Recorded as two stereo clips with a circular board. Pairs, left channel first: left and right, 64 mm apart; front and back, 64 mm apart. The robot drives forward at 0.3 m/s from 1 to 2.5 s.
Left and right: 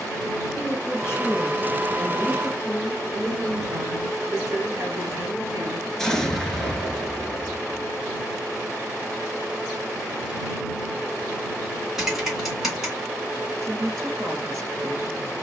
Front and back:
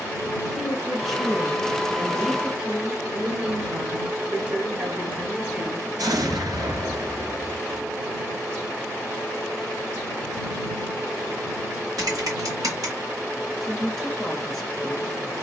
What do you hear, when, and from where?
0.6 s a woman speaking: 85° left, 1.2 m; by 3.0 s 120° left, 1.2 m
3.1 s a woman speaking: 110° right, 2 m
6.0 s an explosion: 175° left, 1.2 m
12.0 s typing on a keyboard: 170° right, 2.5 m
13.6 s a woman speaking: 85° right, 1.3 m